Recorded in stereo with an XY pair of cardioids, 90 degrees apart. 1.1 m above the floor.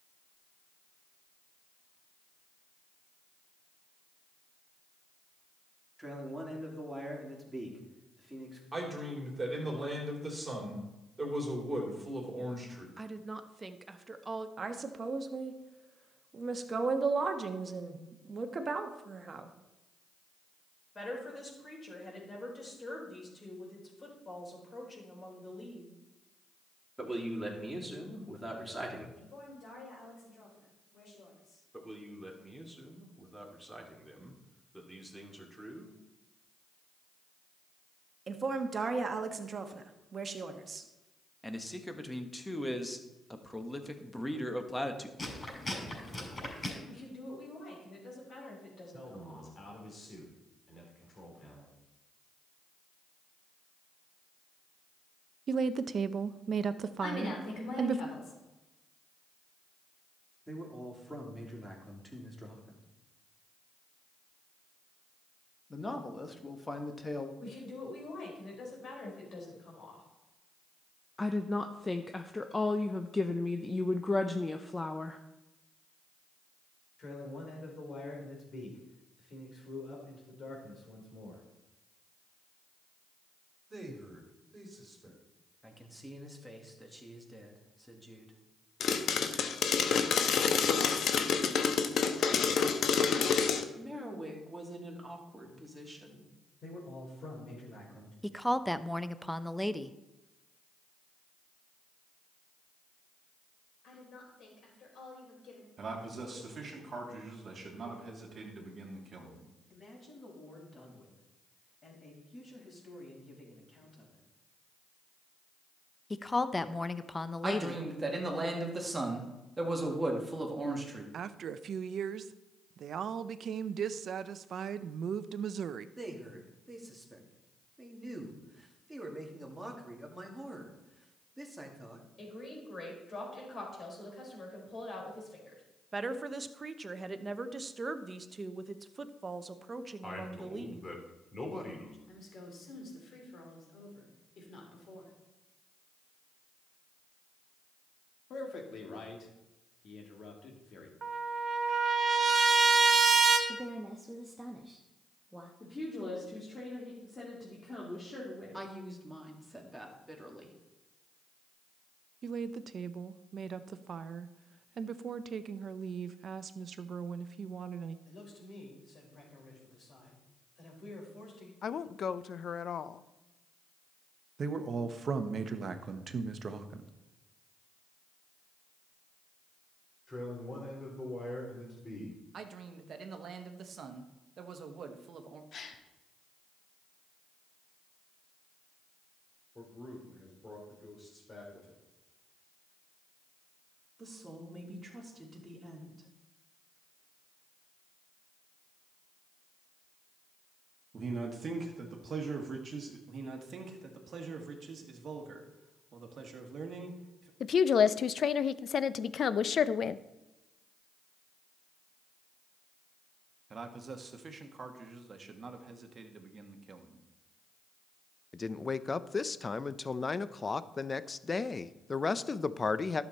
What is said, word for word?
trailing one end of the wire in its beak. The phoenix. I dreamed that in the land of the sun, there was a wood full of orange trees. I did not think after all. I suppose we, we must go into lodgings and look about for how. Better for this creature had it never disturbed these two with its footfalls approaching among the leaves. But will you let me assume, without reciting? Born Darya Alexandrovna, where's yours? But will you let me assume, without reciting them, that these things are true? Inform Darya Alexandrovna, where she orders. And his secret between two is a prolific breeder of platitudes. We can do what we like, and it doesn't matter if it doesn't come off. He's out of his suit and at the control panel. He laid the table, made up the fire. Let me now think of my own troubles. They were all from Major Lackland to Mister Huffman. The novelist will find the tale. We can do what we like, and it doesn't matter if it doesn't come off. I did not think, after all you have given me, that you would grudge me a flower. Trailing one end of the wire in its beak, the phoenix flew up into the darkness once more. They heard. They suspect. I can see in his face that she is dead, said Jude. Merriwig was in an awkward position. They were all from Major Lackland. He called that morning upon the lady. I did not think, after all you have given me. Had I possessed sufficient cartridges, I should not have hesitated to begin the killing. Imagine the war done with, and a future historian giving an account of it. He called that morning upon the lady. I dreamed that in the land of the sun, there was a wood full of orange trees. After a few years, they all became dissatisfied and moved to Missouri. They heard. They suspected. They knew. They were making a mockery of my horror. This, I thought. A green grape dropped in cocktail so the customer can pull it out with his fingers. Better for this creature had it never disturbed these two with its footfalls approaching I'm among the leaves. That nobody knows. I must go as soon as the free-for-all is over, if not before. Perfectly right, he interrupted, very. The Baroness was astonished. What? The pugilist whose trainer he consented to become was sure to win. I used mine, said Beth bitterly. He laid the table, made up the fire, and before taking her leave, asked Mister Berwin if he wanted any. It looks to me, said Breckenridge with a sigh, that if we are forced to. I won't go to her at all. They were all from Major Lackland to Mister Hawkins. Trailing one end of the wire in its beak. I dreamed that in the land of the sun, there was a wood full of orange. Or Groom has brought the ghosts back with him. The soul may be trusted to the end. We not think that the pleasure of riches. We not think that the pleasure of riches is vulgar, while the pleasure of learning. The pugilist whose trainer he consented to become was sure to win. Had I possessed sufficient cartridges, I should not have hesitated to begin the killing. I didn't wake up this time until nine o'clock the next day. The rest of the party had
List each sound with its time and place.
6.0 s a man speaking: 5° right, 3 m
8.7 s a man speaking: 20° right, 3 m
13.0 s a woman speaking: 25° right, 0.9 m
14.6 s a woman speaking: 40° right, 1.3 m
20.9 s a woman speaking: 30° left, 4.5 m
27.0 s a man speaking: 5° right, 3 m
29.2 s a woman speaking: 70° left, 5 m
31.7 s a man speaking: 5° right, 2.5 m
38.3 s a woman speaking: 40° right, 1.5 m
41.4 s a man speaking: 10° left, 1.4 m
45.2 s chewing: 30° left, 6 m
46.9 s a woman speaking: 50° left, 5 m
48.9 s a man speaking: 40° left, 3.5 m
55.5 s a woman speaking: 50° right, 0.5 m
57.0 s a woman speaking: 70° left, 4 m
60.5 s a man speaking: straight ahead, 3.5 m
65.7 s a man speaking: 25° left, 1.5 m
67.4 s a woman speaking: 55° left, 4 m
71.2 s a woman speaking: 20° left, 0.6 m
77.0 s a man speaking: 50° left, 4 m
83.7 s a man speaking: 30° right, 3 m
85.6 s a man speaking: straight ahead, 2.5 m
88.8 s a pop: 65° left, 0.9 m
93.7 s a woman speaking: 10° right, 3 m
96.6 s a man speaking: 55° left, 4.5 m
98.2 s a woman speaking: straight ahead, 0.6 m
103.8 s a woman speaking: 60° left, 5 m
105.8 s a man speaking: 55° right, 3 m
109.7 s a man speaking: 40° left, 5.5 m
116.1 s a woman speaking: 20° left, 0.7 m
117.4 s a man speaking: 30° right, 2 m
121.1 s a woman speaking: 65° right, 0.5 m
126.0 s a man speaking: 10° right, 2.5 m
132.2 s a woman speaking: 40° left, 4.5 m
135.9 s a woman speaking: 35° right, 0.8 m
140.0 s a man speaking: 25° left, 3 m
142.1 s a woman speaking: 60° left, 3 m
148.3 s a man speaking: 65° left, 2.5 m
151.0 s a trumpet: 45° right, 1.5 m
153.5 s a woman speaking: 10° right, 1.1 m
155.6 s a woman speaking: 25° left, 2.5 m
158.5 s a woman speaking: 5° right, 2 m
162.2 s a woman speaking: 55° right, 0.7 m
168.1 s a man speaking: 50° left, 5 m
171.6 s a woman speaking: 60° left, 0.5 m
174.4 s a man speaking: 50° right, 1.0 m
180.1 s a man speaking: 25° left, 3.5 m
182.3 s a man speaking: 65° right, 1.2 m
185.5 s a gasp: 60° left, 1.2 m
189.6 s a man speaking: 25° left, 3 m
194.0 s a woman speaking: 25° right, 3 m
200.9 s a man speaking: 50° right, 1.4 m
203.1 s a man speaking: 55° right, 1.6 m
207.4 s a woman speaking: 55° left, 0.5 m
213.5 s a man speaking: 40° right, 1.3 m
218.3 s a man speaking: 30° left, 0.5 m